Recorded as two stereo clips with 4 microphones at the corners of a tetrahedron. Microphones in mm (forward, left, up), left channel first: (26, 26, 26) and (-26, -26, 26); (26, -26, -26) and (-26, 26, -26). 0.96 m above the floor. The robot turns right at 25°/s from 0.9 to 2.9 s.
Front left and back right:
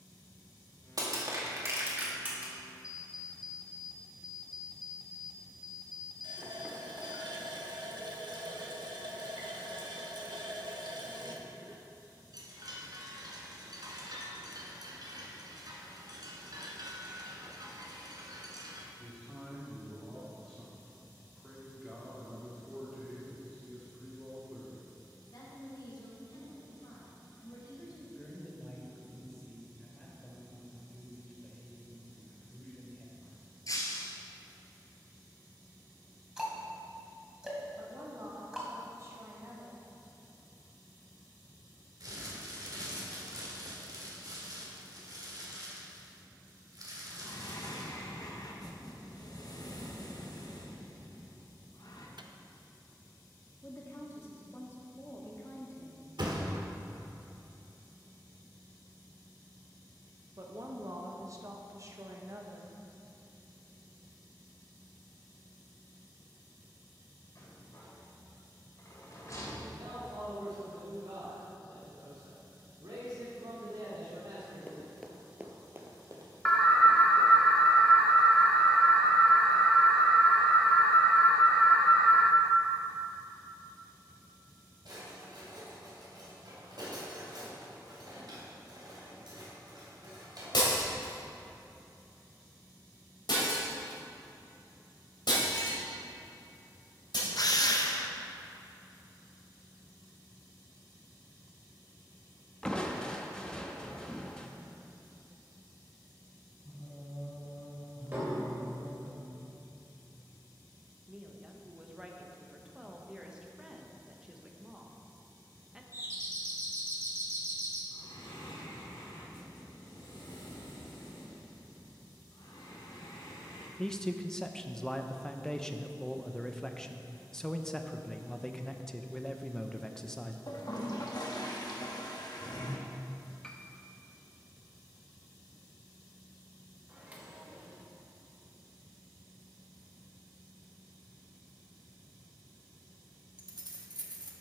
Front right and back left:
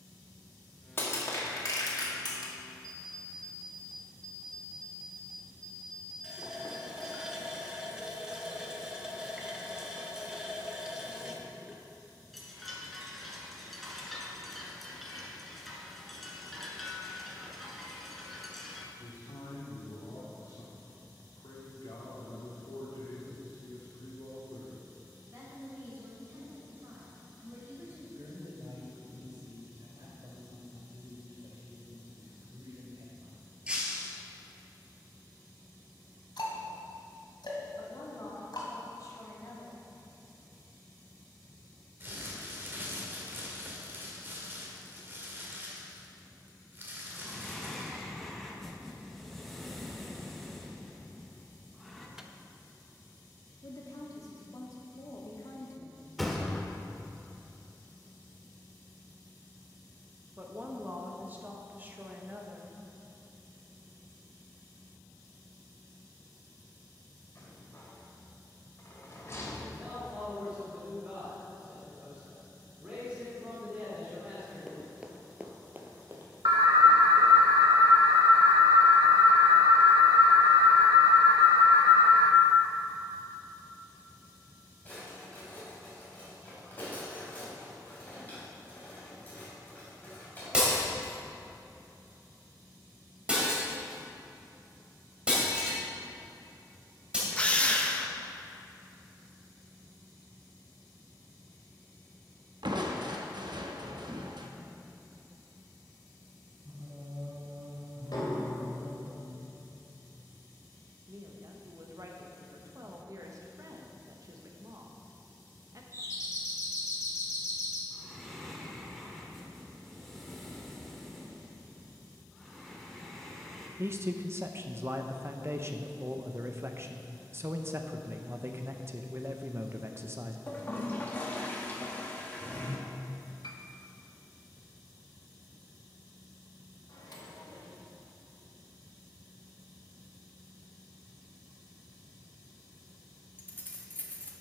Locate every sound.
1.0 s crushing: 100° right, 2.0 m; by 2.5 s 65° right, 2.0 m
2.8 s an alarm clock: 55° right, 1.2 m
6.2 s a running tap: 145° right, 1.1 m
12.3 s a chime: 135° right, 1.7 m
19.0 s a man speaking: 50° right, 1.7 m
25.3 s a woman speaking: 75° left, 3.5 m
28.1 s a man speaking: 130° left, 3.5 m
33.7 s breaking glass: 60° left, 1.5 m
36.4 s ticking: 55° right, 2 m
37.8 s a woman speaking: 85° right, 2 m
42.0 s crumpling: 165° right, 1.8 m
47.1 s breathing: 40° left, 1.0 m
52.2 s a microwave: 145° right, 0.6 m
53.6 s a woman speaking: 10° right, 1.5 m
56.2 s a thud: 135° right, 1.4 m
60.4 s a woman speaking: 165° right, 1.1 m
67.3 s a rattle: 5° left, 2 m
69.7 s a man speaking: 155° right, 2.5 m
74.7 s running footsteps: 40° left, 1.0 m; by 77.4 s 165° right, 3 m
76.5 s an alarm: 130° left, 1.2 m
84.8 s a drawer: 110° right, 3 m
90.5 s breaking glass: 60° left, 2.5 m
97.3 s a drill: 25° left, 0.7 m
102.6 s crushing: 125° left, 0.8 m
106.7 s singing: 85° left, 1.3 m
108.1 s dishes clattering: 75° right, 3 m
111.1 s a woman speaking: 150° left, 1.0 m
115.9 s a doorbell: 85° right, 1.5 m
117.9 s breathing: 40° left, 1.4 m
123.8 s a man speaking: 125° left, 0.6 m
130.5 s a toilet flushing: 20° left, 1.1 m
133.4 s a piano: 35° right, 1.0 m
136.9 s a microwave: 65° right, 1.4 m
143.4 s keys jangling: 110° right, 1.0 m